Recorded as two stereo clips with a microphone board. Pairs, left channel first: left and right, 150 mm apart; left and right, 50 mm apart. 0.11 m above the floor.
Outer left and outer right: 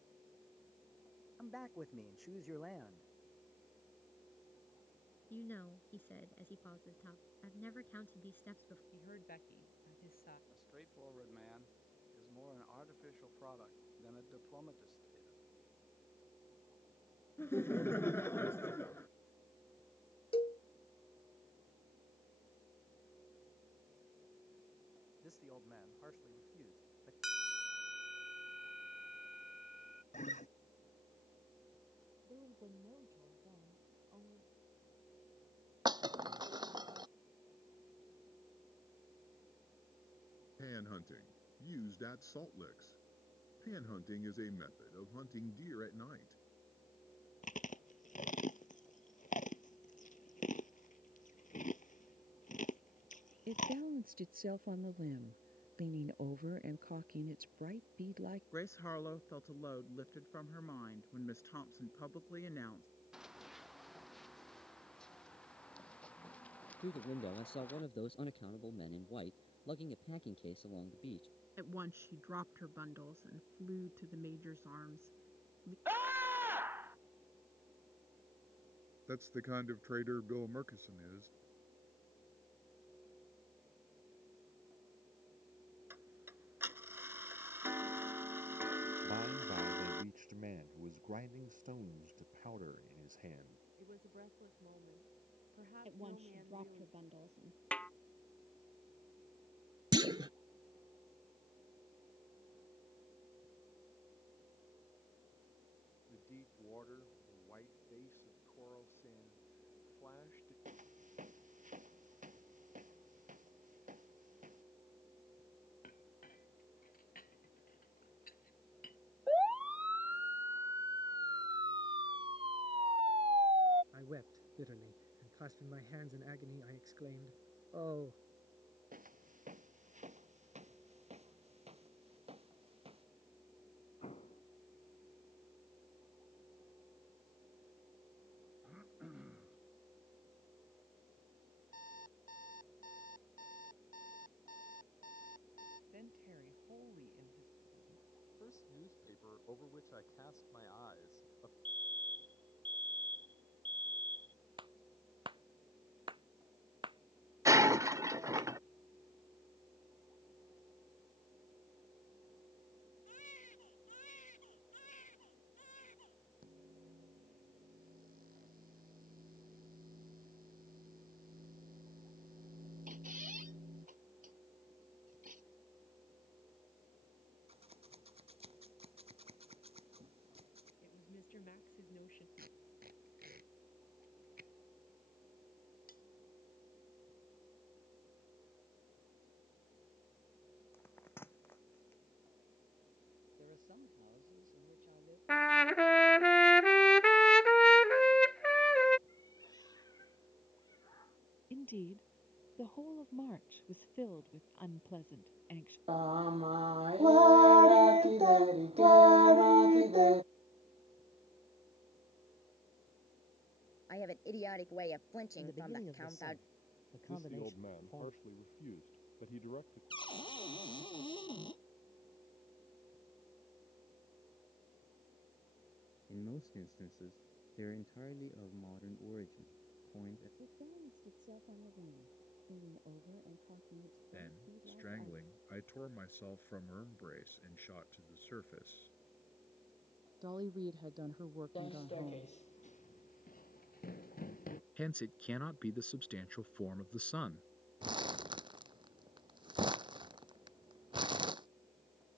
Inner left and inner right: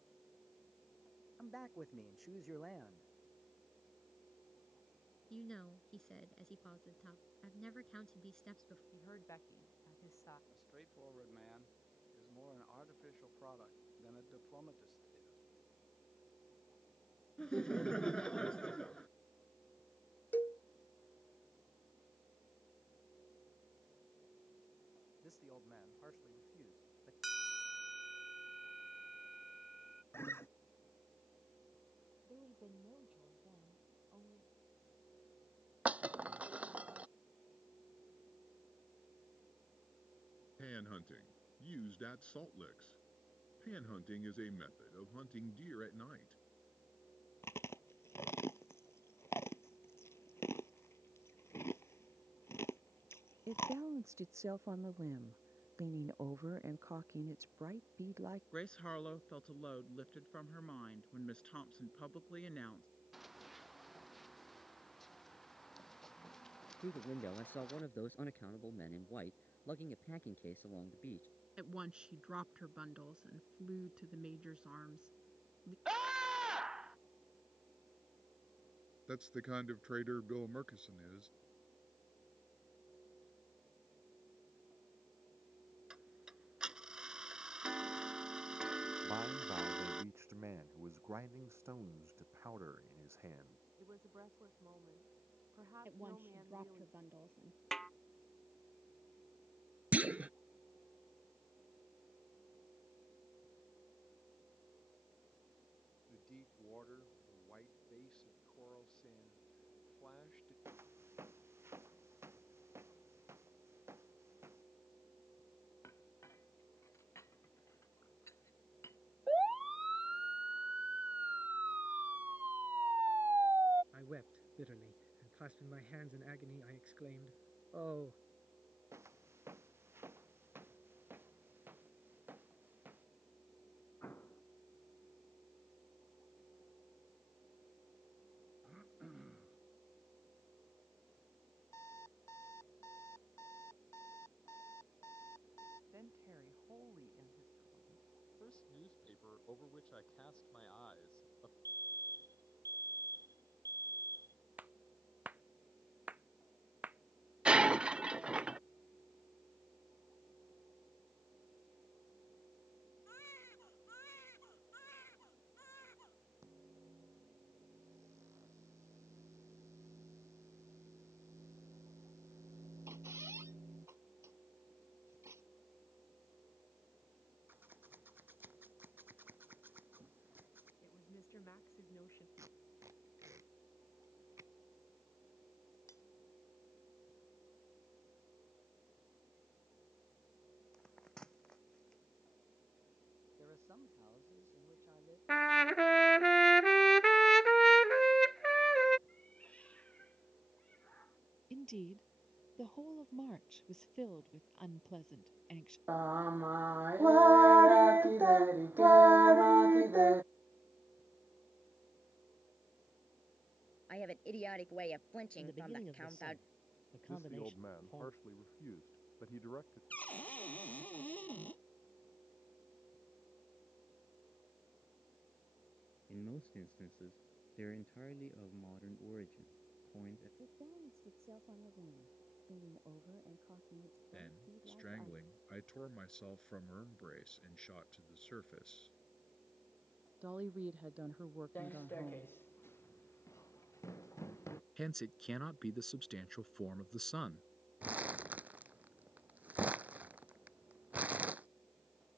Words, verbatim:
Come back with me and choose your land. You know, he said as he paused at the top, I've never counted these steps before. He heard Becky at his side. A straightforward man is more an artificial product than a diplomatist is. This the old man harshly refused, but there would have been no choice then, only... Panhunting, used at salt licks. Panhunting is a method of hunting deer at night. It balanced itself on the limb, leaning over and cocking its bright bead-like... Grace Harlow felt a load lifted from her mind when Miss Thompson publicly announced. Through the window, I saw one of those unaccountable men in white lugging a packing case along the beach. At once, she dropped her bundles and flew to the Major's arms. Ah! That's the kind of trader Bill Murkison is. By and by, they reached a man who was grinding stones to powder in his hand. It was a breathless moment. Perhaps at once, she dropped really... her bundles and... The deep water, the white face of coral sand, flashed. I wept bitterly, and clasping my hands in agony, I exclaimed, "Oh!" Then Terry, wholly in his first newspaper over which I cast my eyes. A Mister Max's notion. There are some houses in which I live. Indeed, the whole of March was filled with unpleasant, anxious. I have an idiotic way of flinching the from the countdown. The combination. This the old man harshly refused, but he directed. In most instances, they are entirely of modern origin, coined at. It balanced itself on the limb, leaning over and cocking its. Then, strangling, I tore myself from her embrace and shot to the surface. Dolly Reed had done her work and gone home. Hence, it cannot be the substantial form of the sun.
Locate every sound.
1.4 s a man speaking: centre (ahead or behind)
5.3 s a woman speaking: 15° left (ahead or behind)
8.9 s a woman speaking: 80° left
10.5 s a man speaking: centre (ahead or behind)
17.4 s laughter: 15° left (ahead or behind)
20.3 s a cowbell: 40° left (ahead or behind)
25.2 s a man speaking: centre (ahead or behind)
27.2 s a bell: centre (ahead or behind)
30.1 s a guitar: 55° left (ahead or behind)
32.2 s a woman speaking: 20° right (ahead or behind)
35.9 s breaking glass: 30° right (ahead or behind)
40.6 s a man speaking: 25° left (ahead or behind)
47.4 s chewing: 60° left (ahead or behind)
53.5 s a woman speaking: 75° right (ahead or behind)
58.5 s a woman speaking: 20° left (ahead or behind)
63.1 s running footsteps: 5° right (ahead or behind); by 67.8 s 10° left (ahead or behind)
66.8 s a man speaking: 40° left (ahead or behind)
71.6 s a woman speaking: 20° right (ahead or behind)
75.8 s a scream: 15° right (ahead or behind)
79.1 s a man speaking: 15° right (ahead or behind)
85.9 s ticking: 15° right (ahead or behind)
89.0 s a man speaking: 60° right (ahead or behind)
93.8 s a woman speaking: 75° right (ahead or behind)
95.8 s a woman speaking: 45° right (ahead or behind)
97.7 s a snare drum: 10° left (ahead or behind)
99.9 s a clunk: 30° right (ahead or behind)
106.1 s a man speaking: 15° left (ahead or behind)
110.7 s footsteps: 55° right (ahead or behind); by 114.6 s 60° right (ahead or behind)
115.8 s a clink: 70° left (ahead or behind)
119.3 s a siren: 5° right (ahead or behind); by 123.8 s 50° right (ahead or behind)
123.9 s a man speaking: 25° right (ahead or behind)
128.9 s footsteps: 70° right (ahead or behind); by 133.1 s 40° right (ahead or behind)
134.0 s an explosion: 45° left (ahead or behind)
138.6 s throat clearing: 5° right (ahead or behind)
141.7 s an alarm clock: 65° left (ahead or behind)
145.9 s a woman speaking: 70° right (ahead or behind)
148.4 s a man speaking: 20° left (ahead or behind)
151.7 s a fire alarm: 60° left (ahead or behind)
154.6 s a clap: 35° right (ahead or behind)
157.4 s breaking glass: 20° right (ahead or behind)
163.1 s a baby crying: 60° left (ahead or behind)
166.4 s a microwave: 75° right (ahead or behind)
172.9 s a squeak: 65° right (ahead or behind)
177.5 s scissors: 40° right (ahead or behind)
180.8 s a woman speaking: 65° left (ahead or behind)
182.4 s tape being pulled: 85° right
185.9 s cutlery clinking: 75° left (ahead or behind)
190.7 s a bell: 15° left (ahead or behind)
193.4 s a man speaking: 65° right (ahead or behind)
195.3 s a trumpet: 5° left (ahead or behind)
199.1 s a cat meowing: 25° left (ahead or behind)
201.5 s a woman speaking: 10° left (ahead or behind)
205.9 s singing: 45° right (ahead or behind)
213.9 s a woman speaking: 20° left (ahead or behind)
215.4 s a man speaking: 20° left (ahead or behind)
217.1 s a man speaking: 55° left (ahead or behind)
219.9 s a cupboard door: 35° left (ahead or behind)
226.1 s a man speaking: 25° left (ahead or behind)
230.4 s a woman speaking: 60° right (ahead or behind)
234.1 s a man speaking: 15° left (ahead or behind)
240.2 s a woman speaking: 30° right (ahead or behind)
241.6 s footsteps: 35° left (ahead or behind); by 244.6 s 65° left (ahead or behind)
244.8 s a man speaking: 10° left (ahead or behind)
247.8 s crumpling: 35° right (ahead or behind)